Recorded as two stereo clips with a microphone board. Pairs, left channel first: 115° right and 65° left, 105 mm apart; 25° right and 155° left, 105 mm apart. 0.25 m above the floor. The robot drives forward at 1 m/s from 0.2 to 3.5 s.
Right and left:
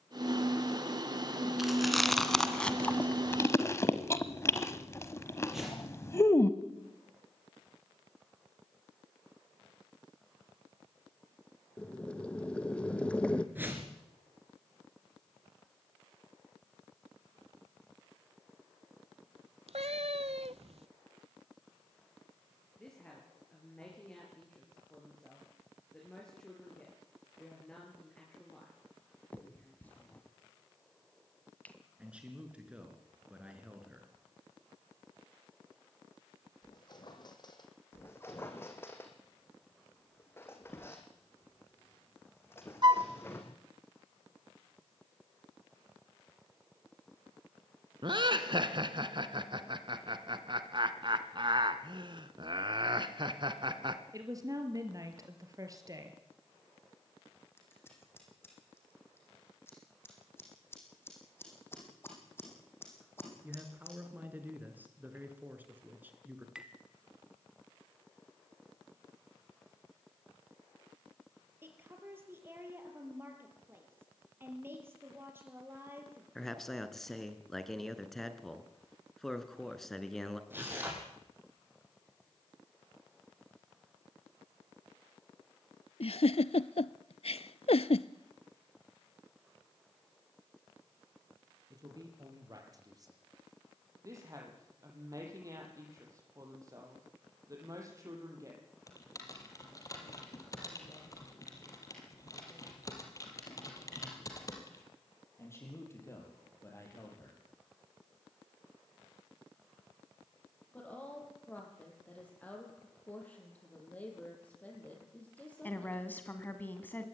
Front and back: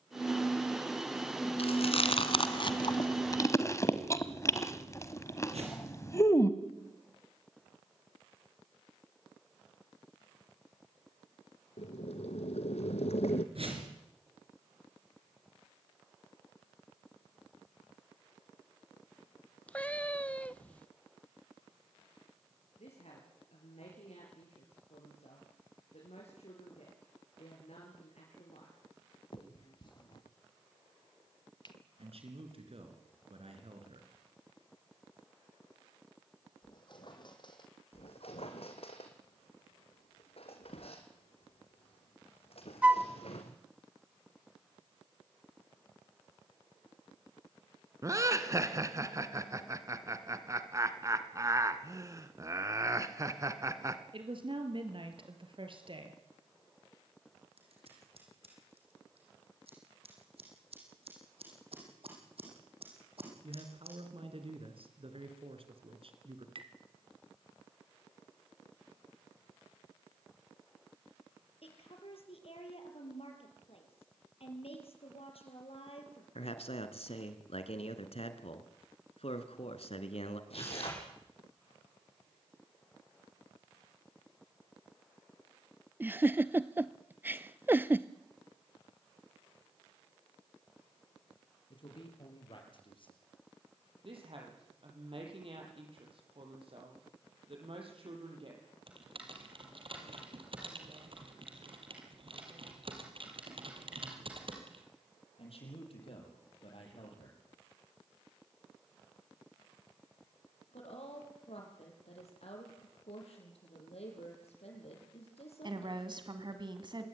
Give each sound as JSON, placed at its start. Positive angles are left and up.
{"t": 1.6, "sound": "chewing", "azimuth_deg": -20, "distance_m": 2.5}
{"t": 5.5, "sound": "a whoosh", "azimuth_deg": 155, "distance_m": 7.5}
{"t": 11.8, "sound": "boiling", "azimuth_deg": -35, "distance_m": 1.5}
{"t": 13.6, "sound": "a whoosh", "azimuth_deg": 140, "distance_m": 4.5}
{"t": 19.7, "sound": "a cat meowing", "azimuth_deg": 55, "distance_m": 0.8}
{"t": 22.8, "sound": "a woman speaking", "azimuth_deg": -35, "distance_m": 6.0}
{"t": 29.3, "sound": "a finger snap", "azimuth_deg": -40, "distance_m": 1.8}
{"t": 32.0, "sound": "a man speaking", "azimuth_deg": 145, "distance_m": 4.0}
{"t": 36.6, "sound": "a squeak", "azimuth_deg": -65, "distance_m": 4.0}
{"t": 37.9, "sound": "a squeak", "azimuth_deg": -45, "distance_m": 3.0}
{"t": 42.8, "sound": "a flute", "azimuth_deg": 85, "distance_m": 0.8}
{"t": 48.0, "sound": "laughter", "azimuth_deg": 100, "distance_m": 2.0}
{"t": 54.1, "sound": "a woman speaking", "azimuth_deg": 125, "distance_m": 4.0}
{"t": 57.6, "sound": "scissors", "azimuth_deg": 180, "distance_m": 6.5}
{"t": 63.4, "sound": "a man speaking", "azimuth_deg": 140, "distance_m": 4.0}
{"t": 66.5, "sound": "tapping", "azimuth_deg": 150, "distance_m": 2.0}
{"t": 71.6, "sound": "a woman speaking", "azimuth_deg": 0, "distance_m": 6.0}
{"t": 76.3, "sound": "a man speaking", "azimuth_deg": -25, "distance_m": 2.5}
{"t": 80.5, "sound": "tearing paper", "azimuth_deg": 0, "distance_m": 7.5}
{"t": 86.0, "sound": "a giggle", "azimuth_deg": -130, "distance_m": 0.7}
{"t": 91.7, "sound": "a man speaking", "azimuth_deg": 15, "distance_m": 6.0}
{"t": 94.0, "sound": "a woman speaking", "azimuth_deg": 125, "distance_m": 7.5}
{"t": 98.9, "sound": "typing on a keyboard", "azimuth_deg": -170, "distance_m": 4.0}
{"t": 105.4, "sound": "a man speaking", "azimuth_deg": -50, "distance_m": 8.0}
{"t": 110.7, "sound": "a woman speaking", "azimuth_deg": -35, "distance_m": 8.5}
{"t": 115.6, "sound": "a woman speaking", "azimuth_deg": 180, "distance_m": 2.0}